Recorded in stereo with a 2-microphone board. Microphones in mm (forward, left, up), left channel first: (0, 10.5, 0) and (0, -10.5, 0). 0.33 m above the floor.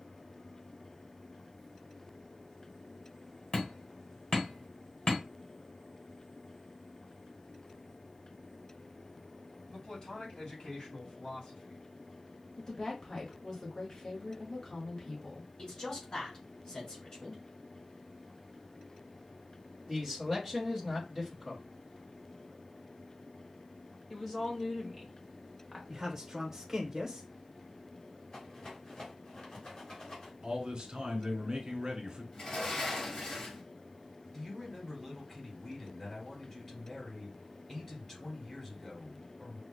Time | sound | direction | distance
3.5 | hammering | 50° left (ahead or behind) | 1.8 m
9.7 | a man speaking | 50° left (ahead or behind) | 1.9 m
12.6 | a woman speaking | 25° left (ahead or behind) | 1.2 m
15.6 | a man speaking | 30° left (ahead or behind) | 2.0 m
19.9 | a man speaking | centre (ahead or behind) | 1.1 m
24.1 | a woman speaking | 10° left (ahead or behind) | 0.9 m
25.9 | a man speaking | 15° right (ahead or behind) | 0.9 m
28.3 | a rattle | 45° left (ahead or behind) | 3 m
30.4 | a man speaking | 45° right (ahead or behind) | 1.3 m
32.3 | a sliding door | 40° left (ahead or behind) | 3 m
34.3 | a man speaking | 15° left (ahead or behind) | 3 m